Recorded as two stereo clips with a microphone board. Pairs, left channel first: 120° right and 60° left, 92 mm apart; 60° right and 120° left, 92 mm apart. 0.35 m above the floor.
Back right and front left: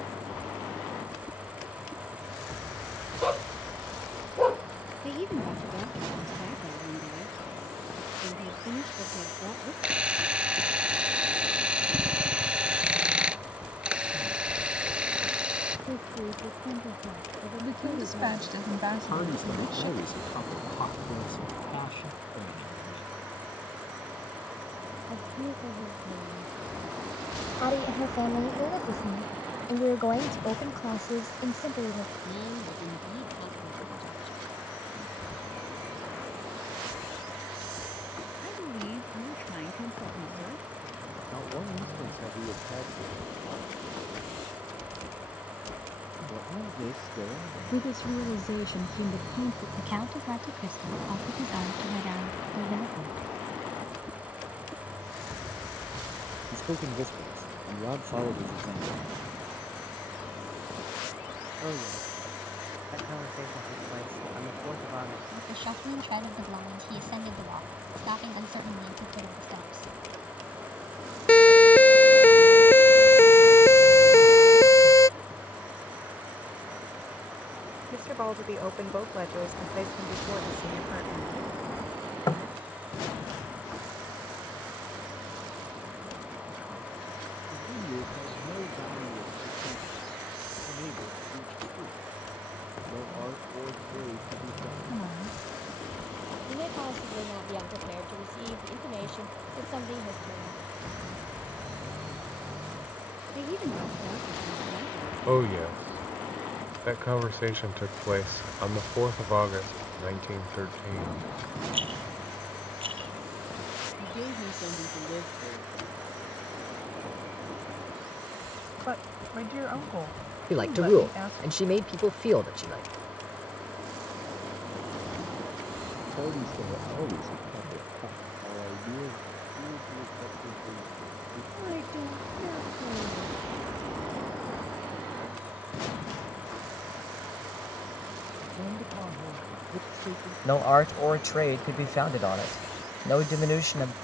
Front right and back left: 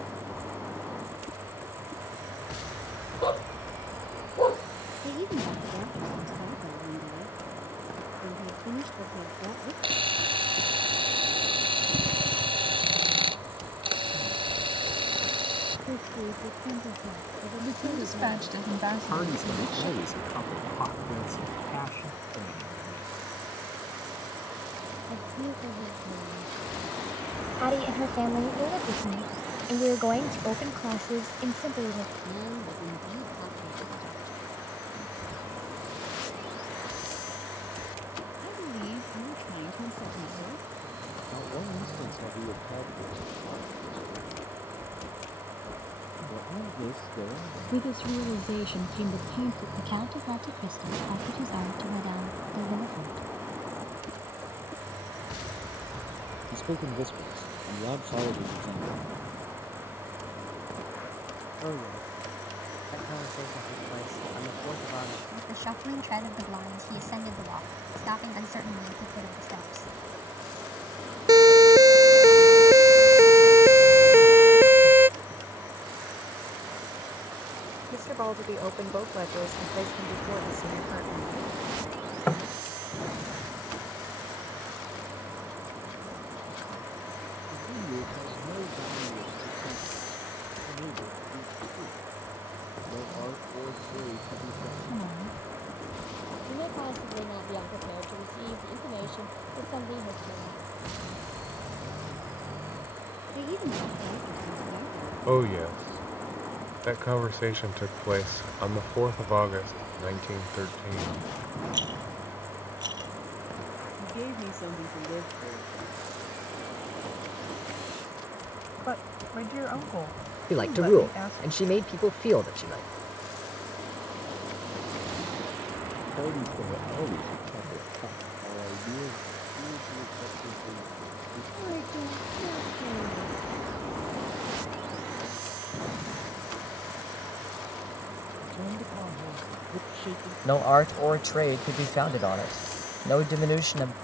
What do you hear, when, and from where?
3.2 s a dog barking: 25° right
5.0 s a woman speaking: 155° left
9.8 s a camera shutter: 140° left
15.9 s a woman speaking: 160° left
17.6 s a woman speaking: 90° left
18.9 s a man speaking: 120° right
25.1 s a woman speaking: 125° left
27.6 s a woman speaking: 160° right
32.2 s a woman speaking: 115° right
38.4 s a woman speaking: 45° right
41.3 s a man speaking: 50° right
46.3 s a man speaking: 30° right
47.7 s a woman speaking: 75° right
49.8 s a woman speaking: 135° left
56.5 s a man speaking: 125° left
61.6 s a man speaking: 5° right
65.3 s a woman speaking: 70° left
71.3 s a siren: 165° left; by 75.1 s 170° right
77.9 s a woman speaking: 120° left
82.3 s knocking: 130° right
87.5 s a man speaking: 160° left
92.9 s a man speaking: 15° right
94.8 s a woman speaking: 65° right
96.5 s a woman speaking: 20° right
103.3 s a woman speaking: 130° left
105.3 s a man speaking: 90° left
111.7 s a rattle: 80° left
114.0 s a woman speaking: 125° right
118.9 s a woman speaking: straight ahead
120.5 s a man speaking: 5° right
125.9 s a man speaking: 15° left
128.4 s a man speaking: 105° left
131.5 s a woman speaking: 5° right
138.4 s a man speaking: 115° left
140.4 s a man speaking: 80° right